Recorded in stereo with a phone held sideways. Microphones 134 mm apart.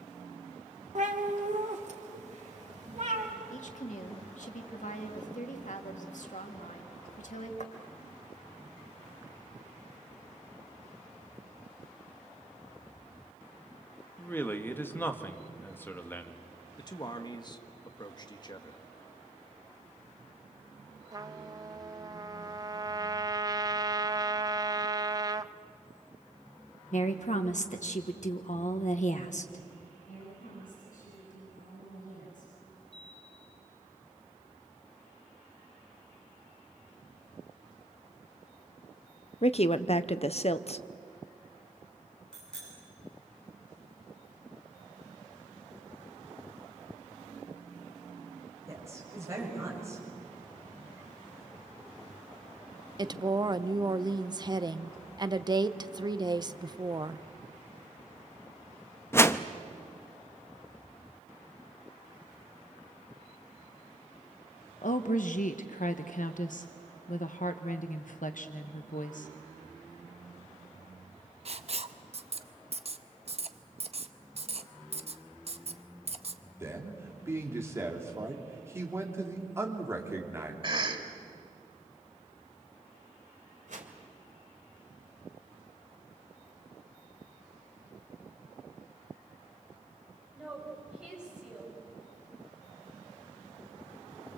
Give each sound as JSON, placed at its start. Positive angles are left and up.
{"t": 0.9, "sound": "a cat meowing", "side_deg": -65, "distance_m": 1.6}
{"t": 3.5, "sound": "a woman speaking", "side_deg": 65, "distance_m": 2.0}
{"t": 7.6, "sound": "footsteps", "side_deg": 60, "distance_m": 2.5}
{"t": 14.2, "sound": "a man speaking", "side_deg": 15, "distance_m": 1.5}
{"t": 16.8, "sound": "a man speaking", "side_deg": 30, "distance_m": 1.5}
{"t": 21.1, "sound": "a trumpet", "side_deg": -30, "distance_m": 0.7}
{"t": 26.9, "sound": "a woman speaking", "side_deg": 65, "distance_m": 1.2}
{"t": 30.1, "sound": "a woman speaking", "side_deg": 85, "distance_m": 6.5}
{"t": 32.9, "sound": "a chime", "side_deg": 50, "distance_m": 6.5}
{"t": 39.4, "sound": "a woman speaking", "side_deg": 50, "distance_m": 0.7}
{"t": 42.3, "sound": "a bicycle bell", "side_deg": 5, "distance_m": 9.0}
{"t": 48.7, "sound": "a woman speaking", "side_deg": -20, "distance_m": 7.5}
{"t": 53.0, "sound": "a woman speaking", "side_deg": -30, "distance_m": 0.8}
{"t": 59.1, "sound": "a whoosh", "side_deg": 20, "distance_m": 0.7}
{"t": 64.8, "sound": "a woman speaking", "side_deg": 75, "distance_m": 0.9}
{"t": 71.5, "sound": "writing", "side_deg": -50, "distance_m": 0.8}
{"t": 76.6, "sound": "a man speaking", "side_deg": -20, "distance_m": 3.0}
{"t": 80.6, "sound": "a cough", "side_deg": -40, "distance_m": 3.0}
{"t": 83.7, "sound": "a whoosh", "side_deg": -70, "distance_m": 2.5}
{"t": 90.3, "sound": "a woman speaking", "side_deg": -5, "distance_m": 7.5}